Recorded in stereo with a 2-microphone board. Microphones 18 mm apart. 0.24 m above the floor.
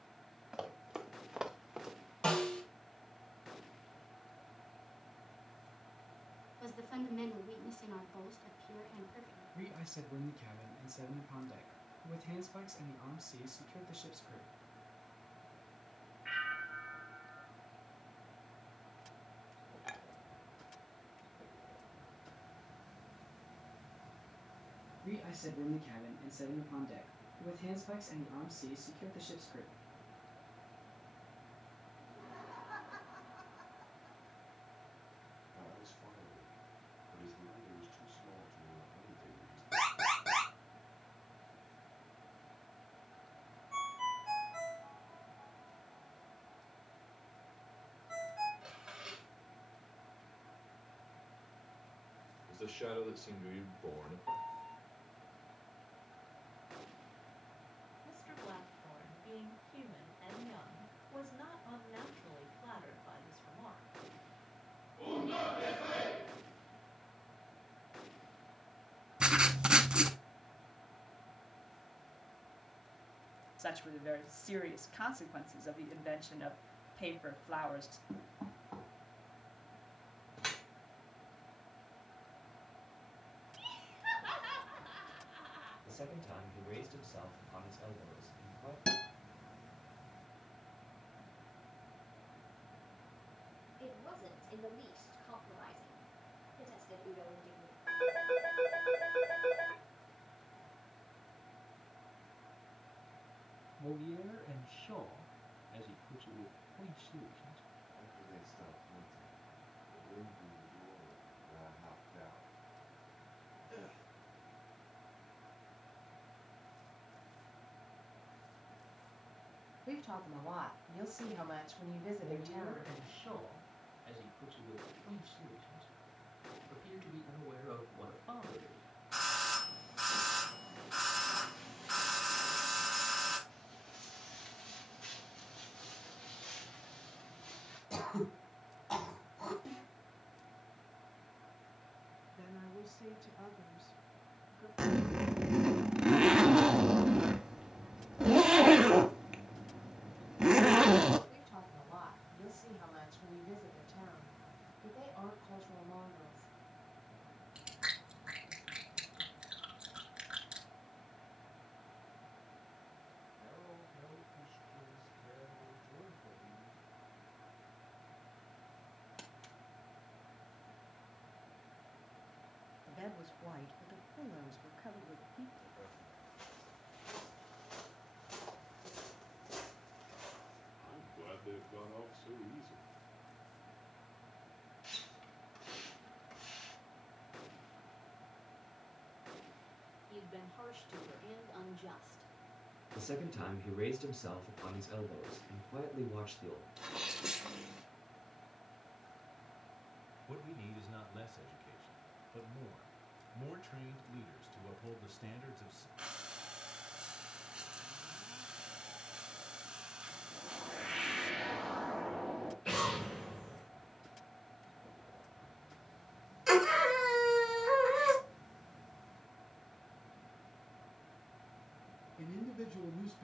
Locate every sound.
0.5 s running footsteps: 35° right (ahead or behind), 2 m; by 2.0 s 25° right (ahead or behind), 0.9 m
2.2 s a snare drum: 75° left (ahead or behind), 2.5 m
6.6 s a woman speaking: 50° left (ahead or behind), 1.8 m
9.5 s a man speaking: 25° right (ahead or behind), 1.3 m
16.2 s a bell: 5° right (ahead or behind), 5.5 m
19.8 s a clink: centre (ahead or behind), 0.6 m
25.0 s a man speaking: centre (ahead or behind), 3 m
32.0 s laughter: 15° left (ahead or behind), 7 m
35.5 s a man speaking: 5° left (ahead or behind), 6 m
39.7 s an alarm: 30° left (ahead or behind), 4 m
43.7 s a ringtone: 20° right (ahead or behind), 1.6 m
48.6 s dishes clattering: 40° right (ahead or behind), 2 m
52.5 s a man speaking: centre (ahead or behind), 4 m
54.3 s a piano: 40° left (ahead or behind), 4 m
58.0 s a woman speaking: 65° left (ahead or behind), 3.5 m
65.0 s a shout: 40° left (ahead or behind), 2.5 m
69.2 s writing: 65° right (ahead or behind), 0.7 m
73.6 s a woman speaking: 30° left (ahead or behind), 1.1 m
78.1 s knocking: 25° right (ahead or behind), 1.6 m
80.4 s dripping: 20° left (ahead or behind), 1.2 m
83.6 s laughter: 20° right (ahead or behind), 3 m
85.8 s a man speaking: 70° left (ahead or behind), 3.5 m
88.9 s a guitar: 60° left (ahead or behind), 2.0 m
93.8 s a woman speaking: 50° left (ahead or behind), 3.5 m
97.9 s a phone ringing: 40° left (ahead or behind), 7 m
103.8 s a man speaking: 30° left (ahead or behind), 1.3 m
108.0 s a man speaking: centre (ahead or behind), 5 m
113.7 s a gasp: 30° left (ahead or behind), 4 m
119.9 s a woman speaking: 5° right (ahead or behind), 1.2 m
122.2 s a man speaking: 40° right (ahead or behind), 2 m
129.1 s a doorbell: 10° left (ahead or behind), 1.5 m
133.5 s footsteps: 40° left (ahead or behind), 3.5 m; by 137.8 s 85° left, 2.5 m
137.9 s throat clearing: 40° left (ahead or behind), 1.7 m
139.7 s a snare drum: 5° left (ahead or behind), 5 m
142.3 s a woman speaking: 15° left (ahead or behind), 1.7 m
144.8 s a zipper: 45° right (ahead or behind), 0.5 m
151.3 s a woman speaking: 30° left (ahead or behind), 6.5 m
157.6 s chewing: 55° right (ahead or behind), 1.2 m
163.4 s a man speaking: 5° left (ahead or behind), 7 m
169.2 s crumpling: 10° left (ahead or behind), 0.9 m
172.9 s a woman speaking: centre (ahead or behind), 1.1 m
175.6 s footsteps: 80° left, 1.2 m; by 180.7 s 30° left (ahead or behind), 3.5 m
180.8 s a man speaking: 35° left (ahead or behind), 4 m
184.8 s a splash: 30° left (ahead or behind), 1.7 m
190.1 s a woman speaking: 5° left (ahead or behind), 5 m
192.9 s a man speaking: 45° left (ahead or behind), 2.5 m
196.8 s a sneeze: 30° right (ahead or behind), 2 m
200.3 s a man speaking: 10° right (ahead or behind), 0.9 m
206.0 s breathing: 75° right (ahead or behind), 0.7 m
210.3 s a whoosh: 10° left (ahead or behind), 4 m
212.7 s an explosion: 35° left (ahead or behind), 4.5 m
216.5 s a scream: 10° right (ahead or behind), 3.5 m
222.2 s a man speaking: 60° left (ahead or behind), 3 m